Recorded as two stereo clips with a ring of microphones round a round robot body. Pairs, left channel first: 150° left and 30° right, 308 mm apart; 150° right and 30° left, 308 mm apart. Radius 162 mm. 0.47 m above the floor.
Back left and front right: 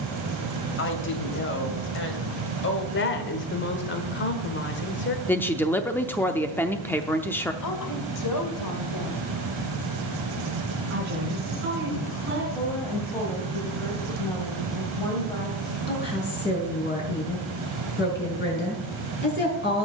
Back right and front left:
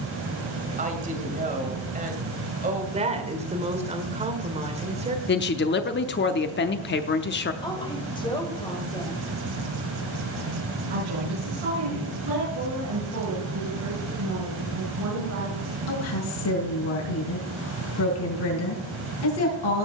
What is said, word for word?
I didn't know, and oh, that is the most uncompromising circumstance. Then she deliberately tore the offending paper into sharp. Oh, I joined a song, clever and bold. Oh, how silly you are, Edith, broke in Brenda, as if all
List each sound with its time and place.
0.8 s a woman speaking: 95° left, 2 m
2.9 s a woman speaking: 100° left, 1.8 m
5.3 s a woman speaking: 130° right, 0.7 m
7.6 s a woman speaking: 135° left, 2.5 m
10.9 s a woman speaking: 25° left, 6.5 m
12.6 s a woman speaking: 70° left, 2.5 m
15.9 s a woman speaking: 150° right, 5.5 m